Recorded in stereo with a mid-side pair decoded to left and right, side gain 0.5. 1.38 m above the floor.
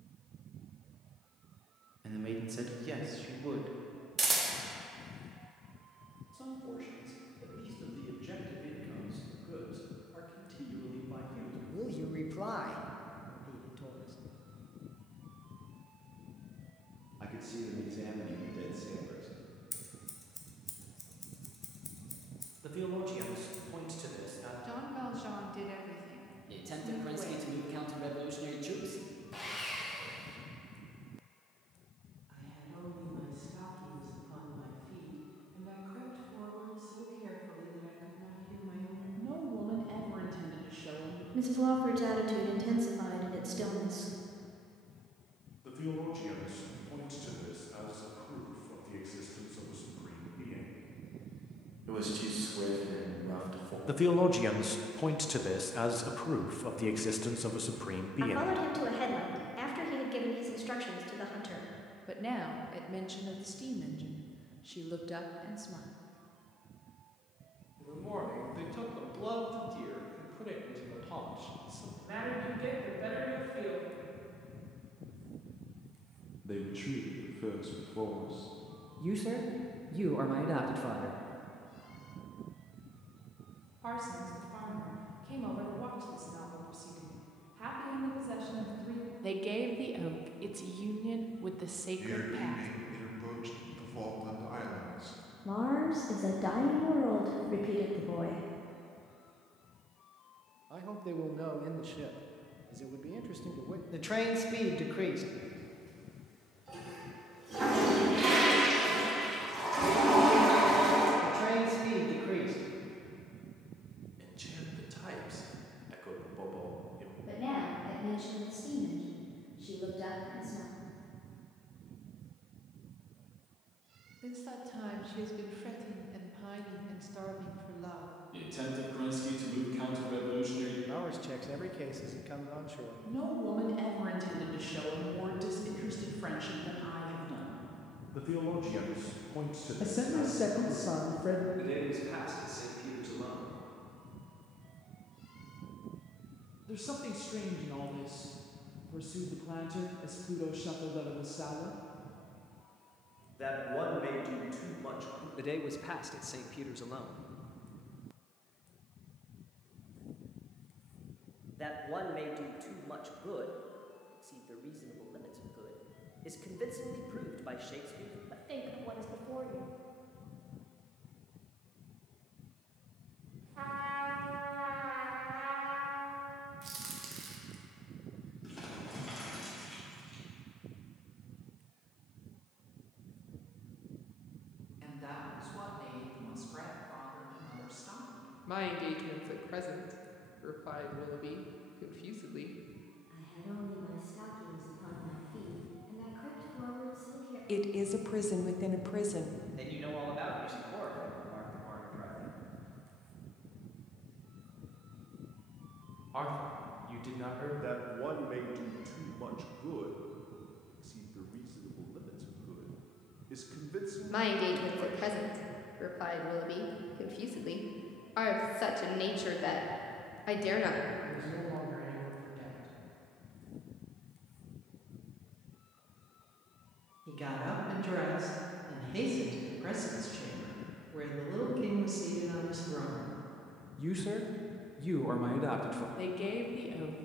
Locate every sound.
2.0 s a man speaking: 35° right, 0.9 m
4.2 s a camera shutter: 25° right, 1.3 m
6.3 s a man speaking: 10° left, 2.0 m
11.7 s a man speaking: 15° left, 0.8 m
17.2 s a man speaking: 15° right, 1.0 m
19.7 s scissors: 15° left, 0.8 m
22.6 s a man speaking: 60° right, 1.2 m
24.6 s a woman speaking: 10° right, 1.1 m
26.5 s a man speaking: 45° right, 1.0 m
29.3 s sawing: 15° left, 1.3 m
32.3 s a woman speaking: 55° right, 1.5 m
39.2 s a woman speaking: 45° right, 0.6 m
41.3 s a woman speaking: 50° right, 1.0 m
45.6 s a man speaking: 50° left, 1.6 m
51.9 s a man speaking: 60° right, 1.5 m
53.9 s a man speaking: 30° left, 0.6 m
58.2 s a woman speaking: 20° left, 1.1 m
62.1 s a woman speaking: straight ahead, 0.8 m
67.8 s a man speaking: straight ahead, 1.3 m
72.0 s a woman speaking: 65° right, 2.0 m
76.4 s a man speaking: 10° left, 0.6 m
79.0 s a man speaking: 20° right, 0.6 m
83.8 s a woman speaking: 50° right, 1.6 m
89.2 s a woman speaking: 30° right, 0.6 m
92.0 s a man speaking: 10° right, 1.3 m
95.5 s a woman speaking: 30° left, 0.6 m
100.7 s a man speaking: 50° right, 0.6 m
103.9 s a man speaking: 20° left, 0.8 m
105.3 s a toilet flushing: 30° right, 2 m
111.2 s a man speaking: 40° right, 1.0 m
114.2 s a man speaking: 20° right, 1.4 m
117.3 s a woman speaking: 45° left, 1.2 m
124.2 s a woman speaking: 40° right, 1.0 m
128.3 s a man speaking: 25° right, 2.0 m
130.9 s a man speaking: straight ahead, 0.7 m
133.1 s a woman speaking: straight ahead, 1.6 m
138.1 s a man speaking: 70° left, 0.5 m
139.8 s a woman speaking: 40° left, 0.5 m
141.6 s a man speaking: 45° right, 2.0 m
146.7 s a woman speaking: 30° left, 0.6 m
153.4 s a man speaking: 30° left, 1.4 m
155.4 s a man speaking: 30° left, 0.5 m
161.6 s a man speaking: 5° right, 0.9 m
168.3 s a woman speaking: 40° right, 1.2 m
173.6 s a trumpet: 60° right, 0.8 m
176.6 s a crack: 50° right, 1.0 m
178.4 s crumpling: 20° left, 1.8 m
184.8 s a woman speaking: straight ahead, 2 m
188.5 s a woman speaking: 70° left, 0.6 m
193.1 s a woman speaking: 50° left, 1.0 m
197.5 s a woman speaking: 30° left, 0.6 m
199.6 s a man speaking: 35° right, 1.5 m
206.1 s a man speaking: 10° right, 1.1 m
207.6 s a man speaking: 45° right, 0.6 m
214.1 s a woman speaking: 65° left, 0.6 m
221.0 s a man speaking: 55° right, 1.2 m
227.1 s a woman speaking: 10° right, 1.9 m
233.8 s a man speaking: 5° left, 0.8 m
236.0 s a woman speaking: 45° left, 0.8 m